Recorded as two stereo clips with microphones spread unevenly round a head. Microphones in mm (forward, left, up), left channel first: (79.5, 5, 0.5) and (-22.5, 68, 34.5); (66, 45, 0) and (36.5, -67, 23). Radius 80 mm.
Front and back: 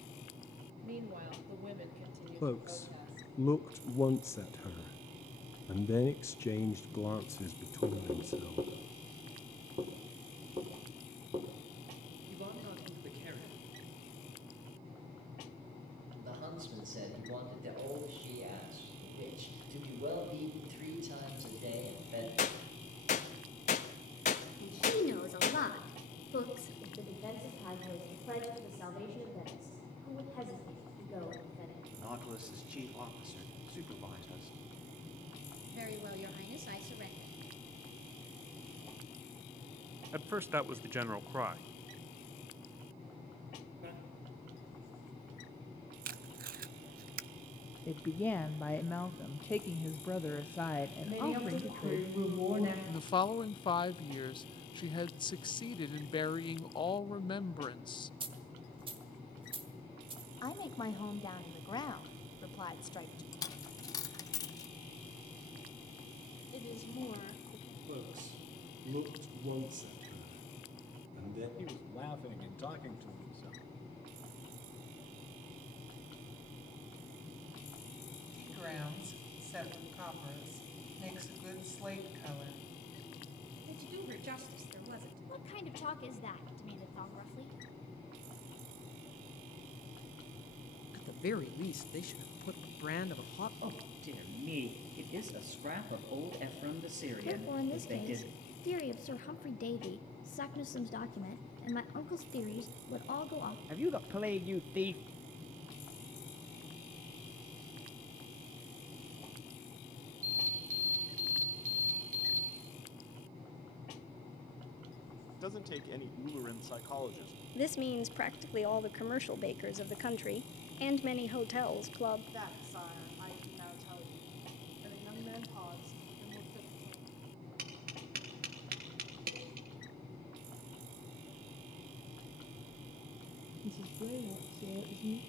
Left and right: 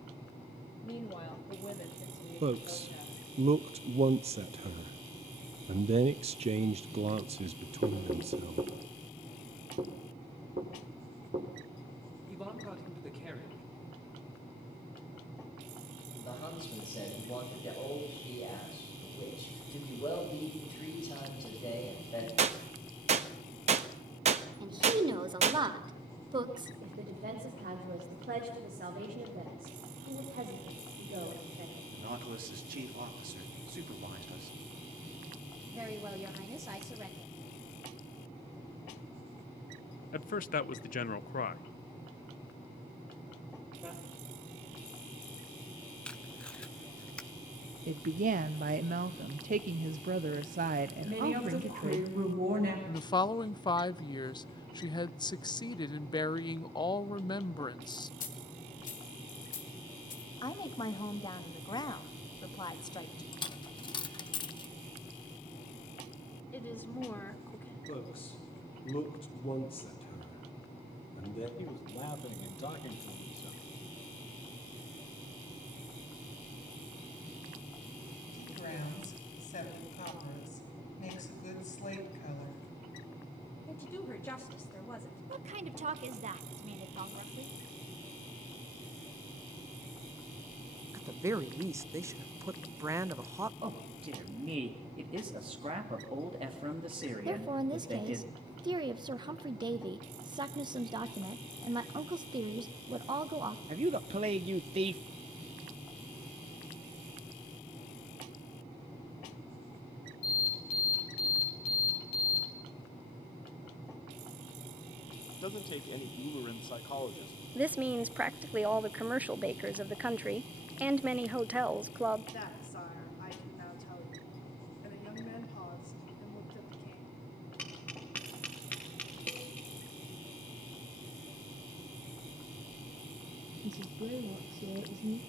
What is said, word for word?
Meanwhile, the women continued Folks looked once at her, and then exchanged glances between themselves. Ivan got into the carriage. The huntsman said he wanted the old she asked, which to be well eaten three times a day and fed. And he knows a lot. Books, the defense of Patros, the pledge to the salvation of Venice. Who would hesitate to go and defend it? Nautilus's chief officer supervised us. Very well, Your Highness, I surrender. At first, that was the general cry. It began by Malcolm taking his brother aside and many of the crew were born after. In the following five years, she had succeeded in burying all remembrance. I make my home down in the ground, replied Striped. It is more. Folks looked once at her, and then he was laughing and talking to himself. Grounds, seven coppers, makes a good slate color. But to do her justice, there wasn't. What kind of talk is that? demanded Von roughly. At the very least, they should have put the brand of a hot. Oh, dear me. It is a scrap of old Ephraim the Syrian. Therefore, in this case, theory of Sir Humphrey Davy, Saknussemm's document, and my uncle's theories would all go off. Have you the plague, you thief? It doesn't take any Ulleran psychologist. This means practically all the commercial bakers of the country, and many hotels, clubs. That, sire, I can now tell you. And the young man paused and looked at the king. Missus Blaylock, sir, isn't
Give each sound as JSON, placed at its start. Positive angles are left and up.
{"t": 0.8, "sound": "a woman speaking", "azimuth_deg": 145, "distance_m": 2.5}
{"t": 2.4, "sound": "a man speaking", "azimuth_deg": -80, "distance_m": 0.6}
{"t": 7.8, "sound": "knocking", "azimuth_deg": -150, "distance_m": 4.0}
{"t": 12.3, "sound": "a man speaking", "azimuth_deg": 170, "distance_m": 3.0}
{"t": 16.2, "sound": "a man speaking", "azimuth_deg": 140, "distance_m": 8.5}
{"t": 22.4, "sound": "a gunshot", "azimuth_deg": -80, "distance_m": 1.5}
{"t": 24.6, "sound": "a woman speaking", "azimuth_deg": -55, "distance_m": 3.0}
{"t": 26.8, "sound": "a woman speaking", "azimuth_deg": -120, "distance_m": 7.0}
{"t": 31.9, "sound": "a man speaking", "azimuth_deg": -130, "distance_m": 3.5}
{"t": 35.7, "sound": "a woman speaking", "azimuth_deg": 180, "distance_m": 2.5}
{"t": 40.1, "sound": "a man speaking", "azimuth_deg": 75, "distance_m": 0.7}
{"t": 43.8, "sound": "a bicycle bell", "azimuth_deg": 180, "distance_m": 4.0}
{"t": 46.0, "sound": "tape being pulled", "azimuth_deg": 155, "distance_m": 0.7}
{"t": 47.9, "sound": "a woman speaking", "azimuth_deg": -105, "distance_m": 0.8}
{"t": 51.0, "sound": "a woman speaking", "azimuth_deg": -140, "distance_m": 7.5}
{"t": 52.9, "sound": "a woman speaking", "azimuth_deg": 20, "distance_m": 0.9}
{"t": 58.2, "sound": "a dropped coin", "azimuth_deg": 120, "distance_m": 2.5}
{"t": 60.4, "sound": "a woman speaking", "azimuth_deg": 25, "distance_m": 2.5}
{"t": 63.3, "sound": "a dropped coin", "azimuth_deg": 35, "distance_m": 1.1}
{"t": 66.5, "sound": "a woman speaking", "azimuth_deg": 5, "distance_m": 2.5}
{"t": 67.9, "sound": "a man speaking", "azimuth_deg": 135, "distance_m": 4.0}
{"t": 71.6, "sound": "a man speaking", "azimuth_deg": 40, "distance_m": 2.5}
{"t": 78.3, "sound": "a woman speaking", "azimuth_deg": 70, "distance_m": 9.5}
{"t": 83.7, "sound": "a woman speaking", "azimuth_deg": 155, "distance_m": 3.0}
{"t": 85.3, "sound": "a woman speaking", "azimuth_deg": -75, "distance_m": 1.7}
{"t": 90.9, "sound": "a woman speaking", "azimuth_deg": -40, "distance_m": 0.9}
{"t": 93.6, "sound": "a man speaking", "azimuth_deg": -165, "distance_m": 3.0}
{"t": 97.2, "sound": "a woman speaking", "azimuth_deg": -50, "distance_m": 1.4}
{"t": 103.7, "sound": "a man speaking", "azimuth_deg": -140, "distance_m": 0.6}
{"t": 110.2, "sound": "an alarm", "azimuth_deg": 130, "distance_m": 6.5}
{"t": 115.4, "sound": "a man speaking", "azimuth_deg": 25, "distance_m": 1.5}
{"t": 117.5, "sound": "a woman speaking", "azimuth_deg": -25, "distance_m": 0.7}
{"t": 122.3, "sound": "a woman speaking", "azimuth_deg": 90, "distance_m": 5.5}
{"t": 127.6, "sound": "tapping", "azimuth_deg": 155, "distance_m": 3.5}
{"t": 133.6, "sound": "a woman speaking", "azimuth_deg": -155, "distance_m": 1.6}